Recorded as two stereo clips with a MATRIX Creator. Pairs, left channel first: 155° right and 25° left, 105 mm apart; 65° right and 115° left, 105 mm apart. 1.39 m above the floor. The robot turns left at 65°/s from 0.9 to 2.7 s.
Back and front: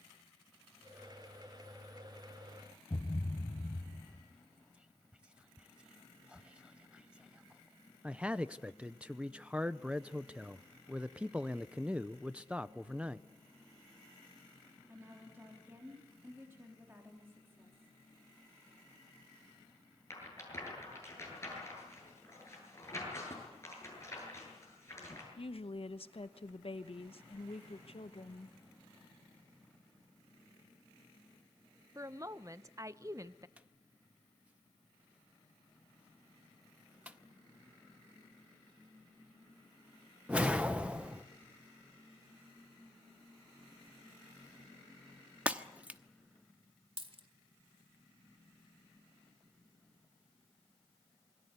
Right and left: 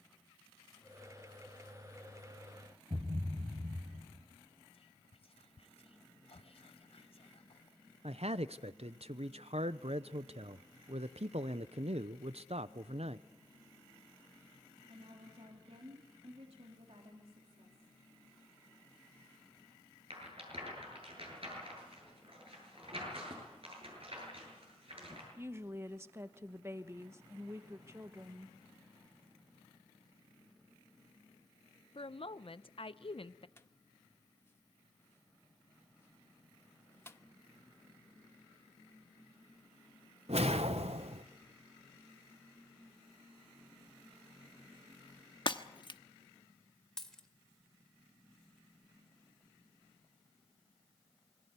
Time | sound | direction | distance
2.9 | a thud | 145° left | 1.7 m
4.7 | whispering | 60° right | 0.8 m
8.0 | a man speaking | 100° left | 0.6 m
14.9 | a woman speaking | 90° left | 3.5 m
20.1 | a rattle | 140° left | 9 m
25.4 | a woman speaking | 175° left | 1.0 m
31.9 | a woman speaking | 35° right | 0.8 m
33.6 | a squeak | 40° right | 0.7 m
40.3 | a whoosh | 100° left | 1.0 m
45.5 | breaking glass | 50° right | 1.1 m
47.0 | a dropped coin | 15° left | 1.8 m